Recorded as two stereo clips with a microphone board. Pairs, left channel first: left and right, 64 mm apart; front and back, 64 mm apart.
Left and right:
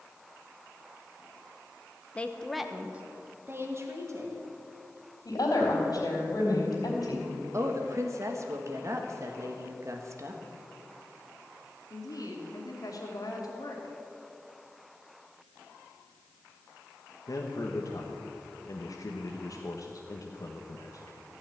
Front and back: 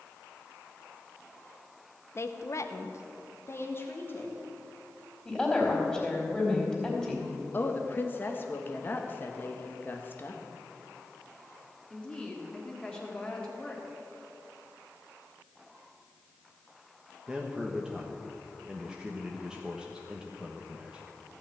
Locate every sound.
2.1 s a woman speaking: 30° left, 0.9 m; by 4.4 s 55° right, 2.0 m
5.2 s a woman speaking: 75° left, 3.5 m
7.5 s a woman speaking: 55° right, 1.5 m
11.9 s a woman speaking: 75° left, 2.5 m
17.3 s a man speaking: 100° left, 1.2 m